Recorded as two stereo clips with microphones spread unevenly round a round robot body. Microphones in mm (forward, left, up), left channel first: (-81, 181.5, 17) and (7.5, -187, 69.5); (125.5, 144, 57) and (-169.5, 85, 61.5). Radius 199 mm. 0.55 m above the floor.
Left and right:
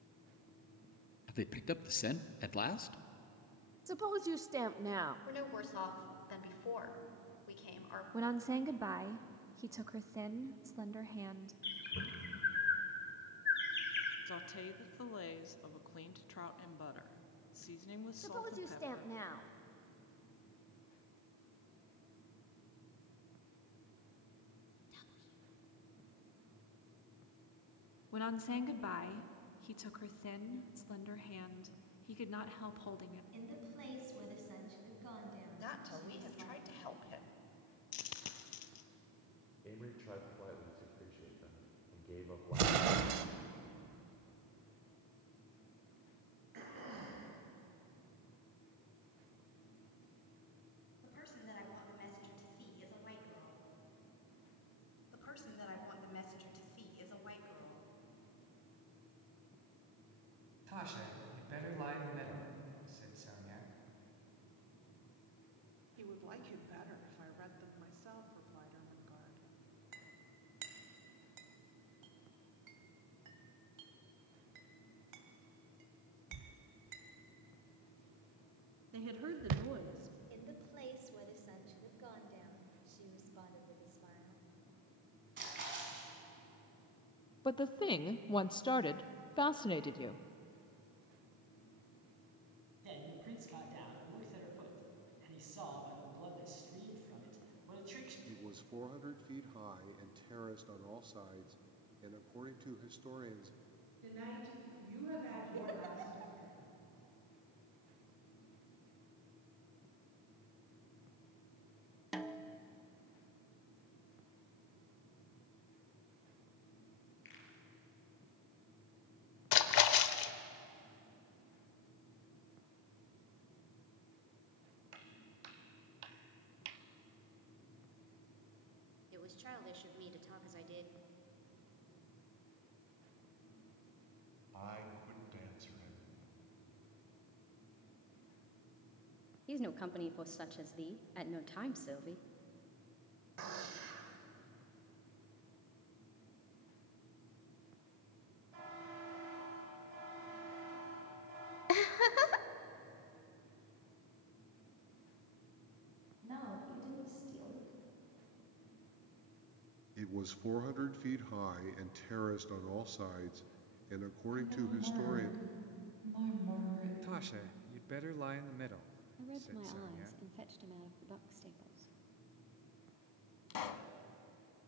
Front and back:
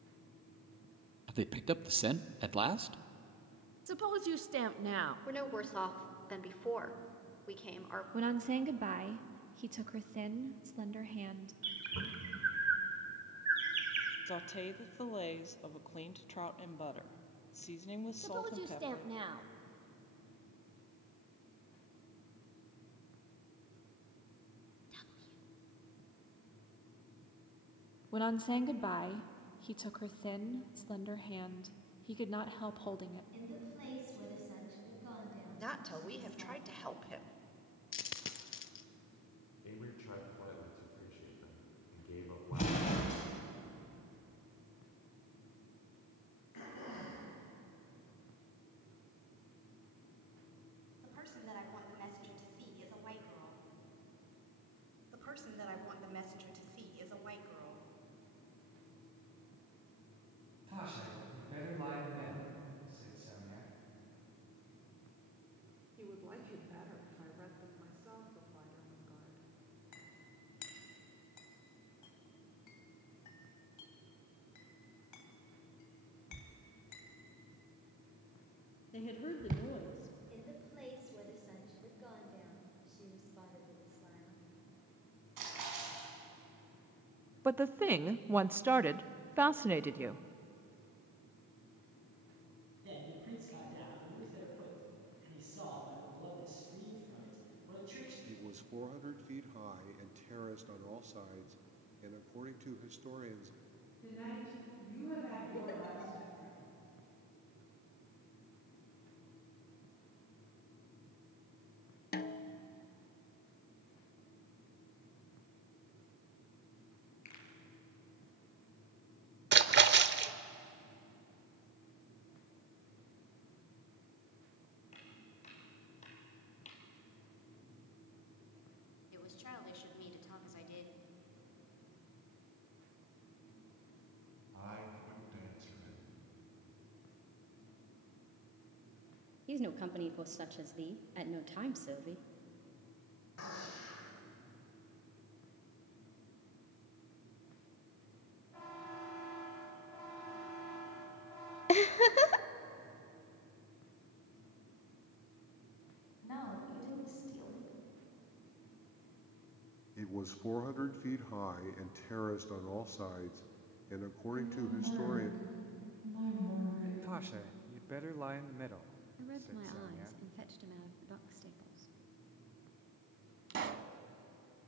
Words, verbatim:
Have they picked up the scent at last? Suppose you stamp now. We're no worse off than before we came. Our when on saying goodbye, he took her thin, slender hand. Sauté the fillets of a cleaned trout in butter, seasoning with salt and pepper. Suppose you stamp now. When on saying goodbye, he took her thin, slender hand. He could not help holding it. In the place where the sun should have gone down. Not till we have tried to help him. Ingrid tried politely to appreciate them and gave up laughing. The person that I want the messenger to see is a white girl. The person that I want the messenger to see is a white girl. Tasha, you better lie in bed, said Sonia. You would like him better if I read them myself, replied Ermengarde. They had heard the noise. In the place where the sun should have gone down, she responded with a smile. But the thing, once started, fascinated you. Then the prince got down and lifted her hood, and he saw by the blood that streamed from it what a church. It was four hundred feet high and terraced on all sides, and according to historians, the night you have had your last supper. It was childish of me to talk as I did. I couldn't answer him. He's no company for such as thee, at no time, Sylvie. No, you didn't steal it. It was four hundred feet high and terraced on all sides, and according to historians... My Margaret. Tasha, you'd better lie in the middle. I rubbed my Sonia. eyes and fetched him out of the buck staples.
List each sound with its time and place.
1.3 s a man speaking: 130° left, 0.7 m
3.9 s a woman speaking: 165° right, 0.7 m
5.3 s a woman speaking: 95° left, 2 m
8.1 s a woman speaking: 165° right, 0.8 m
11.6 s a bird: 160° left, 2.5 m
14.3 s a woman speaking: 75° left, 0.9 m
18.2 s a woman speaking: 145° left, 1.2 m
24.9 s whispering: 95° left, 1.1 m
28.1 s a woman speaking: 80° left, 1.0 m
33.3 s a woman speaking: 120° right, 5 m
35.6 s a woman speaking: 100° left, 2 m
37.9 s a dropped coin: 50° left, 0.8 m
39.6 s a man speaking: 20° left, 2 m
42.5 s an explosion: 60° right, 1.2 m
46.5 s throat clearing: 35° right, 9 m
51.0 s a woman speaking: 170° left, 4.5 m
55.1 s a woman speaking: 155° left, 3 m
60.7 s a man speaking: 95° right, 5.5 m
66.0 s a woman speaking: 85° right, 1.8 m
69.9 s a clink: 30° right, 2 m
76.3 s a thud: 100° right, 0.6 m
78.9 s a woman speaking: 40° right, 1.2 m
80.3 s a woman speaking: 80° right, 2.5 m
85.4 s a splash: 140° right, 6 m
87.5 s a woman speaking: 120° left, 0.6 m
92.8 s a man speaking: 110° right, 5.5 m
98.3 s a man speaking: 155° right, 1.0 m
104.0 s a woman speaking: 75° right, 9.5 m
105.5 s a giggle: 50° right, 2 m
112.1 s a snare drum: 25° left, 0.8 m
117.2 s a pop: 40° left, 4 m
119.5 s a splash: 135° left, 1.0 m
124.9 s footsteps: 65° right, 2.5 m; by 126.8 s 60° right, 0.9 m
129.1 s a woman speaking: 15° right, 1.6 m
134.5 s a man speaking: 110° right, 3.5 m
139.5 s a woman speaking: 170° left, 1.1 m
143.4 s a gunshot: 35° right, 1.8 m
148.5 s a buzzer: 75° right, 9 m
151.7 s a giggle: 80° left, 0.5 m
156.2 s a woman speaking: 5° right, 4.5 m
160.0 s a man speaking: 55° right, 0.7 m
164.3 s a woman speaking: 110° right, 4.5 m
167.0 s a man speaking: 100° right, 0.6 m
169.2 s a woman speaking: 150° right, 1.0 m
173.5 s a pop: 140° left, 1.0 m